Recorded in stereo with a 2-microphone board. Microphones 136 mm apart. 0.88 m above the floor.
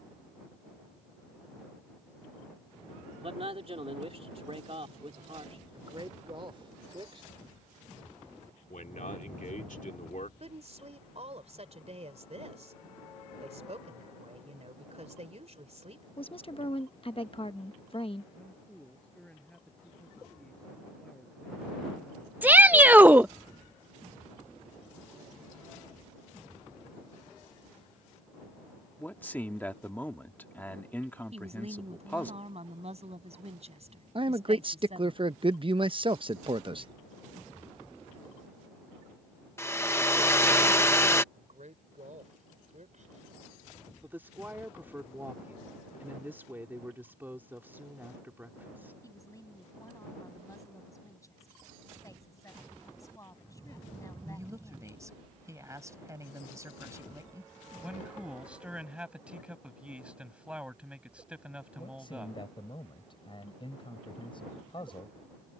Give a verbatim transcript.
But neither gentleman wished to break off with a part. Great golf. Fixed? When not engaged in the work? Couldn't sleep all of such a day as this. They spoke in that way, you know, because they usually sleep. Was Mister Berwin, I beg pardon, Vrain? Damn you! What seemed at the moment an incomprehensible puzzle. On the muzzle of his Winchester. I am a great stickler for a good view myself, said Porthos. Great ball. But the squire preferred walking, and in this way they were disposed of soon after breakfast. He was leaning with one arm on the muzzle of his Winchester. His face had suddenly become suave and shrewd, now back. You look for these? He asked, handing them to Sir Percy Clayton. When cool, stir in half a teacup of yeast and flour to make it stiff enough to mold up. At the moment, an incomprehensible puzzle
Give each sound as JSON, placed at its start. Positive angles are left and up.
{"t": 3.2, "sound": "a man speaking", "side_deg": -50}
{"t": 5.7, "sound": "a man speaking", "side_deg": -40}
{"t": 8.7, "sound": "a man speaking", "side_deg": 70}
{"t": 10.4, "sound": "a woman speaking", "side_deg": -50}
{"t": 16.2, "sound": "a woman speaking", "side_deg": 40}
{"t": 18.3, "sound": "a man speaking", "side_deg": 10}
{"t": 22.4, "sound": "a shout", "side_deg": -15}
{"t": 29.0, "sound": "a man speaking", "side_deg": 15}
{"t": 31.3, "sound": "a woman speaking", "side_deg": -50}
{"t": 34.1, "sound": "a man speaking", "side_deg": -40}
{"t": 39.6, "sound": "a hair dryer", "side_deg": 20}
{"t": 41.3, "sound": "a man speaking", "side_deg": -65}
{"t": 44.0, "sound": "a woman speaking", "side_deg": -15}
{"t": 49.0, "sound": "a woman speaking", "side_deg": 25}
{"t": 54.2, "sound": "a woman speaking", "side_deg": -20}
{"t": 57.8, "sound": "a man speaking", "side_deg": -5}
{"t": 61.8, "sound": "a man speaking", "side_deg": 40}